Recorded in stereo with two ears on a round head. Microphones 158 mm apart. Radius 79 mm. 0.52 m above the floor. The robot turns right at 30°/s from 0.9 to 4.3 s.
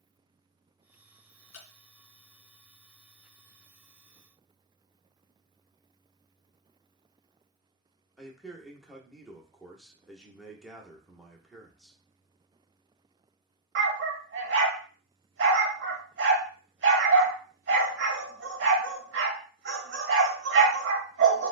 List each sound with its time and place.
1.5 s dripping: 80° left, 0.9 m; by 1.7 s 85° left, 0.9 m
8.2 s a man speaking: centre (ahead or behind), 0.9 m
13.8 s a dog barking: 70° right (ahead or behind), 1.1 m